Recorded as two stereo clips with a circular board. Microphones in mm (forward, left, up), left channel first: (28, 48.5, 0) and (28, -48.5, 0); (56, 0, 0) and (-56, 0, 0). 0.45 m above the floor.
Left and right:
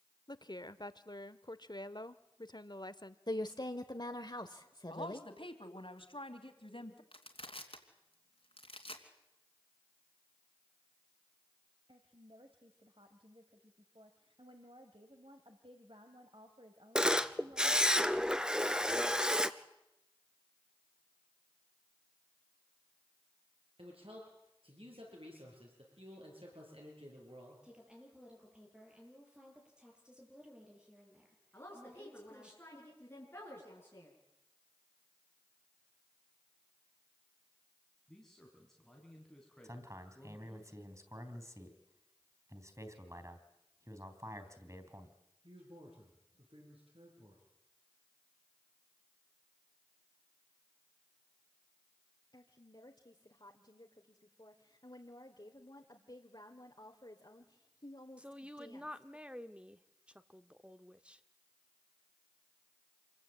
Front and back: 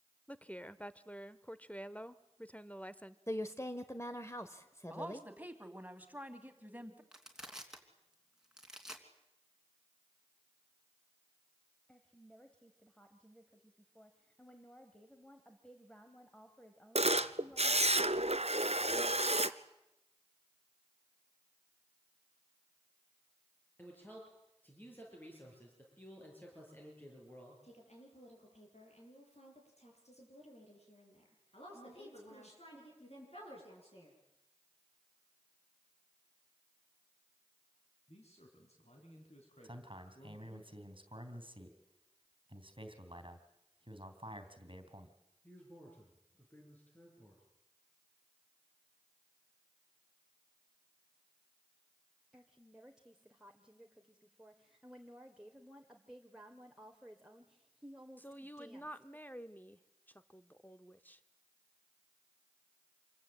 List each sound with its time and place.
0.3 s a woman speaking: 75° left, 1.1 m
3.3 s a woman speaking: 60° left, 1.4 m
4.9 s a woman speaking: 105° left, 2.5 m
7.1 s crushing: 95° left, 3 m
11.9 s a woman speaking: 80° right, 2.5 m
16.9 s a camera shutter: 170° right, 0.9 m
23.8 s a man speaking: 75° right, 8.5 m
27.6 s a woman speaking: 10° right, 8.5 m
31.5 s a woman speaking: 25° left, 6.5 m
38.1 s a man speaking: 5° left, 4 m
39.6 s a man speaking: 145° right, 3.5 m
45.4 s a man speaking: 75° right, 7.5 m
52.3 s a woman speaking: 100° left, 2.0 m
58.2 s a woman speaking: 35° right, 1.0 m